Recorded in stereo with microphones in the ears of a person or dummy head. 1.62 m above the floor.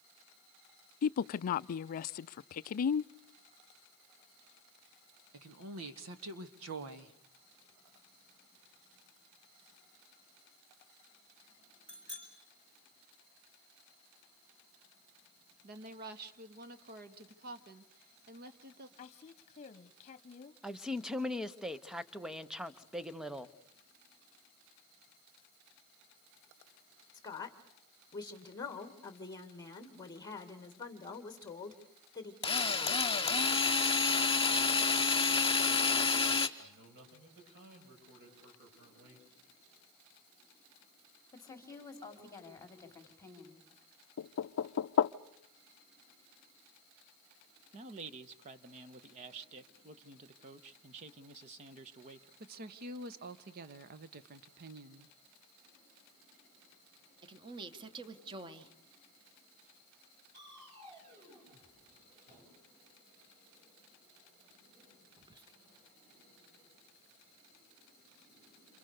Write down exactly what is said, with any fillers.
People could not be arrested for picketing. I can only accept it with joy. Then they rushed with one accord to the coffin and lifted the... I see it clearly, can't you? I've seen too many estates hacked away in chunks, big and little. Scott, wishing to know of the young man what he had in his bundle, was told that he... I know nothing of the kind recorded for her currently. But Sir Hugh was altogether of a different opinion. Now, ladies, cried the man with the ash stick, looking into the coach and shaking Missus Sanders to wake her. But Sir Hugh was altogether of a different opinion. I can only accept it with joy.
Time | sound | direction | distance
1.0 | a woman speaking | 40° left (ahead or behind) | 0.5 m
5.3 | a woman speaking | 75° right (ahead or behind) | 1.7 m
11.9 | a bicycle bell | 30° right (ahead or behind) | 6 m
15.6 | a woman speaking | 50° right (ahead or behind) | 1.8 m
19.0 | a woman speaking | 40° left (ahead or behind) | 1.0 m
20.6 | a woman speaking | 5° right (ahead or behind) | 0.9 m
27.1 | a woman speaking | 20° left (ahead or behind) | 2 m
32.4 | a drill | 25° left (ahead or behind) | 1.0 m
36.6 | a man speaking | 55° right (ahead or behind) | 7 m
41.3 | a woman speaking | 15° left (ahead or behind) | 3.5 m
44.2 | knocking | 60° left (ahead or behind) | 0.6 m
47.7 | a man speaking | 35° right (ahead or behind) | 1.0 m
52.4 | a woman speaking | 50° right (ahead or behind) | 1.2 m
57.2 | a woman speaking | 25° right (ahead or behind) | 1.4 m
60.3 | crushing | 35° right (ahead or behind) | 6.5 m
65.2 | whispering | 25° right (ahead or behind) | 1.2 m